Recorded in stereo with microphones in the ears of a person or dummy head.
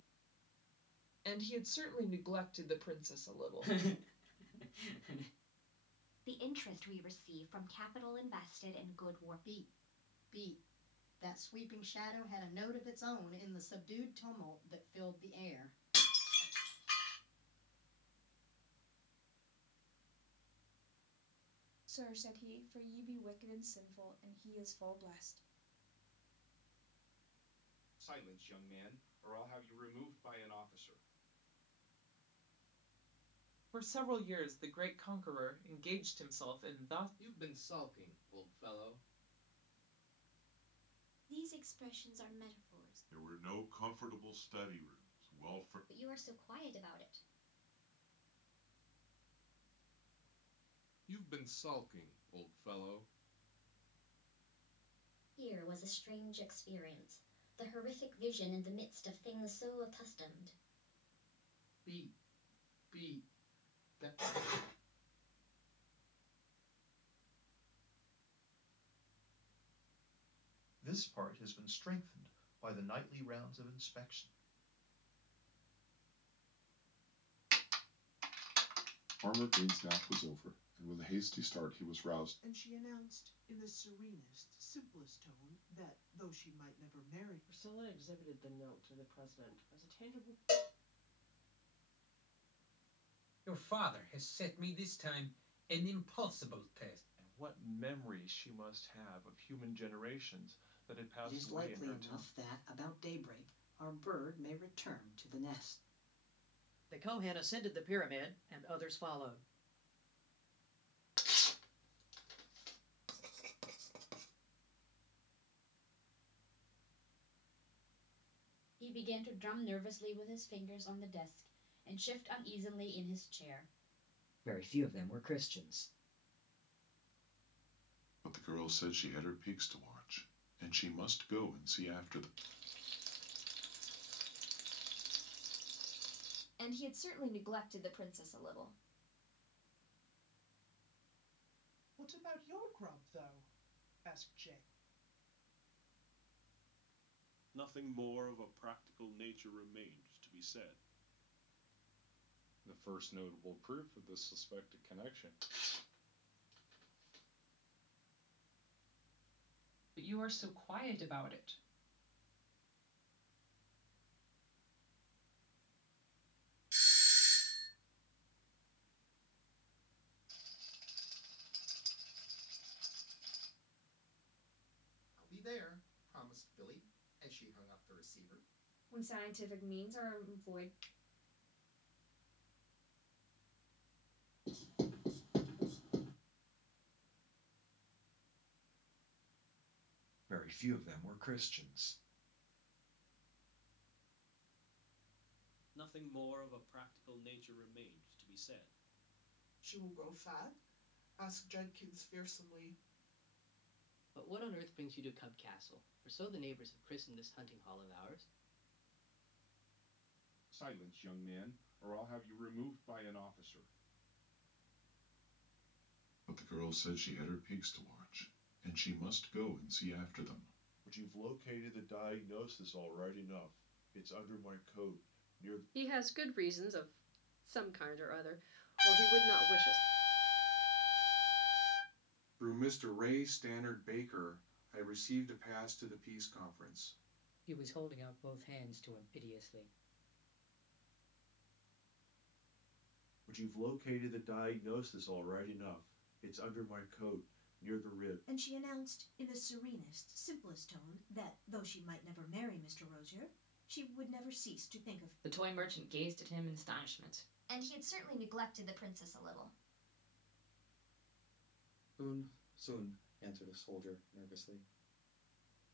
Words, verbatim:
And he had certainly neglected the princess a little. The interest we receive from capital invested in good work. Beat. Beat. That sweeping shadow had a note of its own in the subdued tumult that filled the air. Sir, said he, for ye be wicked and sinful, and he is full blessed. Silence, young man, or I'll have you removed by an officer. For several years the great conqueror engaged himself in thus... You've been sulking, old fellow. These expressions are metaphors. There were no comfortable study rooms, well for... But you are so quiet about it. You've been sulking, old fellow. Here was a strange experience, the horrific vision in the midst of things so accustomed. Beat. Beat. That... This part has been strengthened by the nightly rounds of inspection. Farmer Green's nap was over, and with a hasty start he was roused. And she announced, in the serenest, simplest tone, that, though she might never marry... Priscilla exhibited the note to the president as a tangible... Your father has set me this time an impossible test. And what memory she must have of human generations that had passed away. It is likely enough that, about daybreak, our bird may return to the nest. The Kohen ascended the pyramid, and others followed. He began to drum nervously with his fingers on the desk and shift uneasily in his chair. Very few of them were Christians. But the girl said she had her pigs to watch, and she must go and see after them. And he had certainly neglected the princess a little. What about your grub, though? Asked Jay. Nothing more of a practical nature remained to be said. The first notable proof of the suspected connection. But you are so quiet about it. I'll be there, promised Billy, as she hung up the receiver. When scientific means are employed. Very few of them were Christians. Nothing more of a practical nature remained to be said. She will grow fat? Asked Judkins fearsomely. But what on earth brings you to Cub Castle? For so the neighbors have christened this hunting hall of ours. Silence, young man, or I'll have you removed by an officer. But the girl said she had her pigs to watch, and she must go and see after them. But you've located the diagnosis all right enough. It's under my coat, near... He has good reasons of some kind or other, or he would not wish us. Through Mister Ray Stannard Baker, I received a pass to the peace conference. He was holding out both hands to him piteously. But you've located the diagnosis all right enough. It's under my coat, near the rib. And she announced, in the serenest, simplest tone, that, though she might never marry Mister Rosier, she would never cease to think of... The toy merchant gazed at him in astonishment. And he had certainly neglected the princess a little. Soon, soon, answered a soldier nervously.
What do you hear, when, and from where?
1.2 s a woman speaking: 25° left (ahead or behind), 0.7 m
3.6 s laughter: 45° left (ahead or behind), 1.0 m
6.3 s a woman speaking: 65° left (ahead or behind), 0.8 m
9.4 s a woman speaking: 80° left, 1.4 m
15.9 s dishes clattering: 60° left (ahead or behind), 1.3 m
21.9 s a woman speaking: 60° right (ahead or behind), 0.8 m
28.0 s a man speaking: 75° left (ahead or behind), 1.5 m
33.7 s a woman speaking: 25° right (ahead or behind), 0.6 m
37.2 s a man speaking: 65° left (ahead or behind), 1.1 m
41.3 s a woman speaking: 60° right (ahead or behind), 0.8 m
43.1 s a man speaking: 80° right, 1.1 m
45.9 s a woman speaking: 45° left (ahead or behind), 0.9 m
51.1 s a man speaking: 75° left (ahead or behind), 0.5 m
55.4 s a woman speaking: 70° left (ahead or behind), 1.5 m
61.9 s a woman speaking: 55° left (ahead or behind), 1.3 m
64.2 s tearing paper: 20° left (ahead or behind), 1.1 m
70.8 s a man speaking: 15° left (ahead or behind), 1.2 m
77.5 s typing on a keyboard: 45° right (ahead or behind), 0.6 m
79.2 s a man speaking: 35° left (ahead or behind), 1.3 m
82.4 s a woman speaking: 85° left, 1.3 m
87.5 s a woman speaking: 25° left (ahead or behind), 0.8 m
90.5 s a cowbell: 55° left (ahead or behind), 1.4 m
93.5 s a man speaking: 15° left (ahead or behind), 1.2 m
97.2 s a man speaking: 10° right (ahead or behind), 0.6 m
101.2 s a man speaking: 65° left (ahead or behind), 1.0 m
106.9 s a man speaking: centre (ahead or behind), 0.6 m
111.2 s tearing paper: 55° left (ahead or behind), 0.9 m
113.1 s writing: 45° right (ahead or behind), 0.6 m
118.8 s a woman speaking: 45° left (ahead or behind), 1.1 m
124.5 s a man speaking: 20° left (ahead or behind), 0.5 m
128.2 s a man speaking: 80° left, 0.8 m
132.4 s frying: 55° right (ahead or behind), 0.6 m
136.6 s a woman speaking: 30° left (ahead or behind), 0.8 m
142.0 s a woman speaking: 40° right (ahead or behind), 0.7 m
147.5 s a man speaking: 70° right (ahead or behind), 0.6 m
152.7 s a man speaking: 20° right (ahead or behind), 0.5 m
155.4 s tearing paper: 25° right (ahead or behind), 1.2 m
160.0 s a woman speaking: centre (ahead or behind), 1.3 m
166.7 s a doorbell: 15° right (ahead or behind), 0.8 m
170.3 s a rattle: 35° right (ahead or behind), 1.1 m
175.2 s a man speaking: 65° left (ahead or behind), 1.7 m
178.9 s a woman speaking: 40° left (ahead or behind), 1.0 m
180.8 s a finger snap: 40° left (ahead or behind), 0.7 m
184.5 s writing: 40° left (ahead or behind), 1.3 m
190.3 s a man speaking: 40° right (ahead or behind), 0.7 m
195.8 s a man speaking: 75° left (ahead or behind), 0.8 m
199.6 s a woman speaking: 70° left (ahead or behind), 1.5 m
204.2 s a man speaking: 30° left (ahead or behind), 0.6 m
210.5 s a man speaking: 35° left (ahead or behind), 1.2 m
216.3 s a man speaking: 65° left (ahead or behind), 1.7 m
220.8 s a man speaking: 30° left (ahead or behind), 0.8 m
225.8 s a woman speaking: 50° right (ahead or behind), 0.5 m
228.8 s a trumpet: 30° left (ahead or behind), 0.6 m
232.4 s a man speaking: 70° right (ahead or behind), 0.7 m
237.5 s a man speaking: 55° left (ahead or behind), 0.5 m
243.3 s a man speaking: 60° left (ahead or behind), 0.8 m
248.3 s a woman speaking: 75° left (ahead or behind), 1.0 m
255.2 s a woman speaking: 55° right (ahead or behind), 0.9 m
257.5 s a woman speaking: 70° right (ahead or behind), 1.1 m
262.0 s a man speaking: 50° left (ahead or behind), 1.0 m